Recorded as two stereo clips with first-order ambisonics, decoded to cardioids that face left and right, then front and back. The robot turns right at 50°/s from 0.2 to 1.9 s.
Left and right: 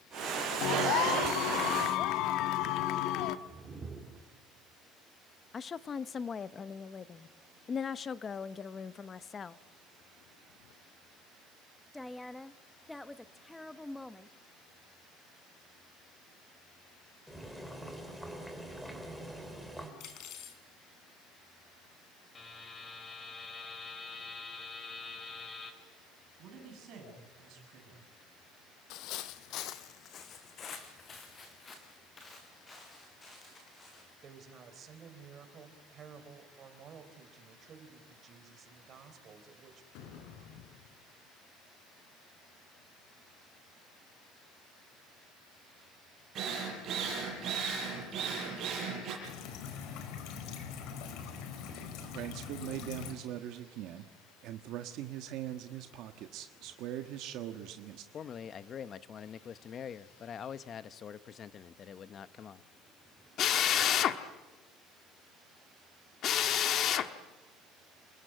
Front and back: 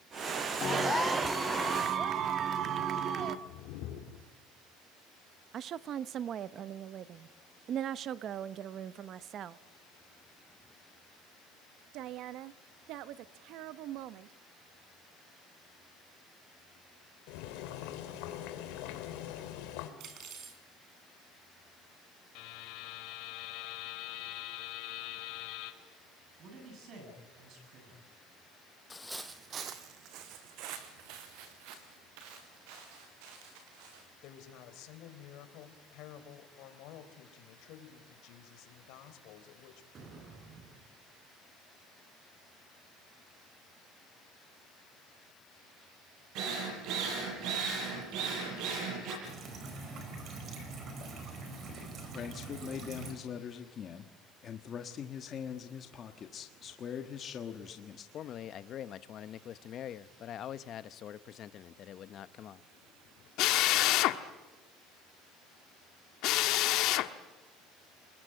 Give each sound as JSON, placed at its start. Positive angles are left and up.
{"t": 0.6, "sound": "a clap", "azimuth_deg": 60, "distance_m": 1.2}
{"t": 3.5, "sound": "a whoosh", "azimuth_deg": -15, "distance_m": 2.5}
{"t": 5.5, "sound": "a woman speaking", "azimuth_deg": 150, "distance_m": 0.6}
{"t": 11.9, "sound": "a woman speaking", "azimuth_deg": 175, "distance_m": 0.8}
{"t": 17.3, "sound": "boiling", "azimuth_deg": 0, "distance_m": 3.0}
{"t": 20.0, "sound": "cutlery clinking", "azimuth_deg": 135, "distance_m": 5.0}
{"t": 22.4, "sound": "a buzzer", "azimuth_deg": 15, "distance_m": 4.0}
{"t": 26.4, "sound": "a man speaking", "azimuth_deg": -135, "distance_m": 8.5}
{"t": 28.9, "sound": "footsteps", "azimuth_deg": 75, "distance_m": 1.3}
{"t": 34.2, "sound": "a woman speaking", "azimuth_deg": -30, "distance_m": 3.0}
{"t": 40.0, "sound": "an explosion", "azimuth_deg": 115, "distance_m": 4.0}
{"t": 46.4, "sound": "a drill", "azimuth_deg": -145, "distance_m": 8.5}
{"t": 49.2, "sound": "dripping", "azimuth_deg": 120, "distance_m": 4.5}
{"t": 52.1, "sound": "a man speaking", "azimuth_deg": -60, "distance_m": 1.3}
{"t": 58.1, "sound": "a man speaking", "azimuth_deg": 40, "distance_m": 0.7}
{"t": 63.4, "sound": "a drill", "azimuth_deg": 35, "distance_m": 1.3}